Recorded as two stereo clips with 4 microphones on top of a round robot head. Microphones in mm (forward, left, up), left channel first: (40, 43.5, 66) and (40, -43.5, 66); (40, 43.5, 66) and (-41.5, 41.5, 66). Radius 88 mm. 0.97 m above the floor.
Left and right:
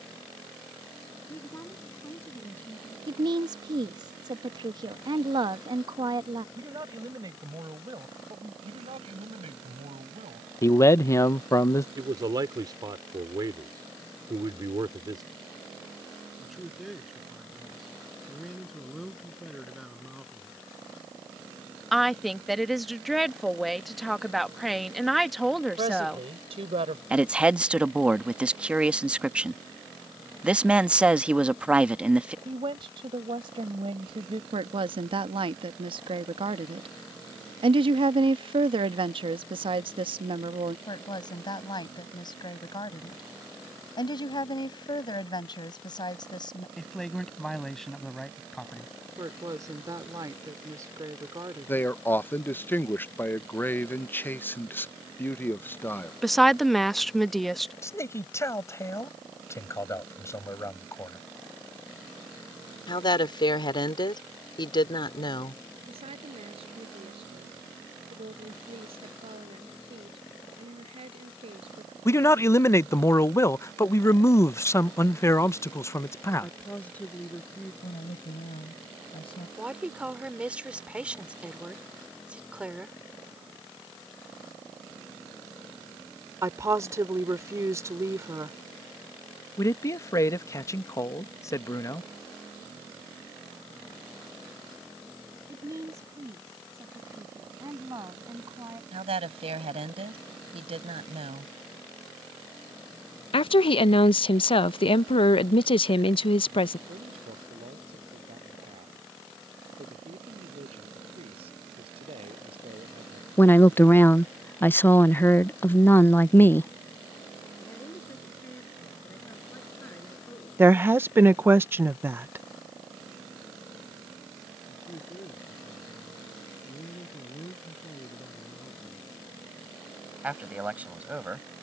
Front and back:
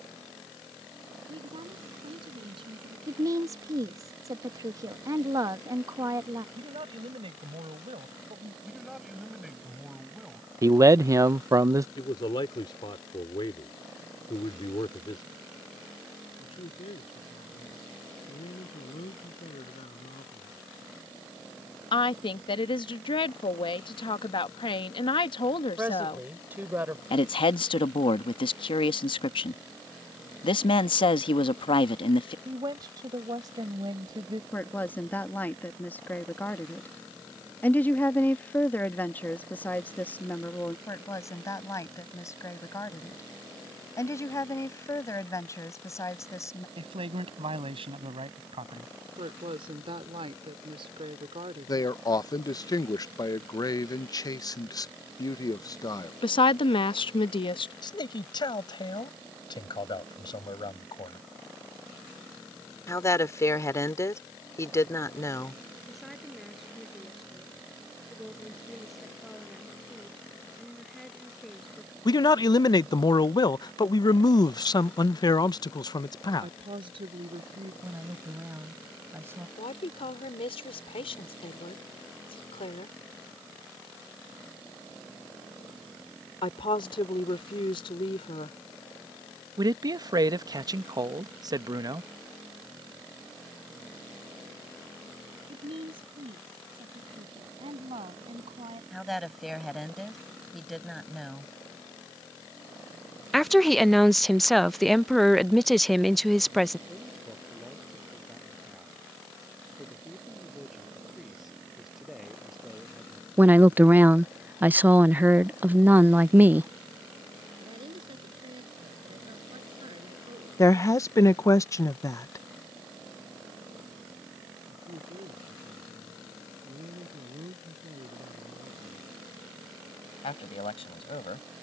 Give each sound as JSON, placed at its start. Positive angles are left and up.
{"t": 1.3, "sound": "a woman speaking", "azimuth_deg": 160}
{"t": 3.1, "sound": "a woman speaking", "azimuth_deg": -130}
{"t": 6.5, "sound": "a man speaking", "azimuth_deg": -145}
{"t": 8.6, "sound": "a man speaking", "azimuth_deg": -95}
{"t": 10.6, "sound": "a man speaking", "azimuth_deg": 140}
{"t": 12.0, "sound": "a man speaking", "azimuth_deg": -45}
{"t": 16.4, "sound": "a man speaking", "azimuth_deg": 0}
{"t": 21.9, "sound": "a woman speaking", "azimuth_deg": 0}
{"t": 25.8, "sound": "a woman speaking", "azimuth_deg": -105}
{"t": 27.1, "sound": "a man speaking", "azimuth_deg": -15}
{"t": 32.5, "sound": "a woman speaking", "azimuth_deg": -130}
{"t": 34.5, "sound": "a woman speaking", "azimuth_deg": -70}
{"t": 40.9, "sound": "a woman speaking", "azimuth_deg": 55}
{"t": 46.8, "sound": "a man speaking", "azimuth_deg": 175}
{"t": 49.2, "sound": "a woman speaking", "azimuth_deg": -150}
{"t": 51.7, "sound": "a man speaking", "azimuth_deg": 25}
{"t": 56.2, "sound": "a woman speaking", "azimuth_deg": 0}
{"t": 57.8, "sound": "a man speaking", "azimuth_deg": 30}
{"t": 62.9, "sound": "a woman speaking", "azimuth_deg": 55}
{"t": 65.9, "sound": "a woman speaking", "azimuth_deg": -90}
{"t": 72.0, "sound": "a man speaking", "azimuth_deg": 30}
{"t": 76.4, "sound": "a woman speaking", "azimuth_deg": 165}
{"t": 77.8, "sound": "a woman speaking", "azimuth_deg": 120}
{"t": 79.6, "sound": "a woman speaking", "azimuth_deg": -15}
{"t": 86.4, "sound": "a woman speaking", "azimuth_deg": -35}
{"t": 89.6, "sound": "a man speaking", "azimuth_deg": 145}
{"t": 95.5, "sound": "a woman speaking", "azimuth_deg": -155}
{"t": 98.9, "sound": "a woman speaking", "azimuth_deg": -90}
{"t": 103.3, "sound": "a woman speaking", "azimuth_deg": 90}
{"t": 106.9, "sound": "a man speaking", "azimuth_deg": -95}
{"t": 113.4, "sound": "a woman speaking", "azimuth_deg": 135}
{"t": 117.6, "sound": "a woman speaking", "azimuth_deg": 160}
{"t": 120.6, "sound": "a woman speaking", "azimuth_deg": -35}
{"t": 124.7, "sound": "a man speaking", "azimuth_deg": 155}
{"t": 130.2, "sound": "a man speaking", "azimuth_deg": -15}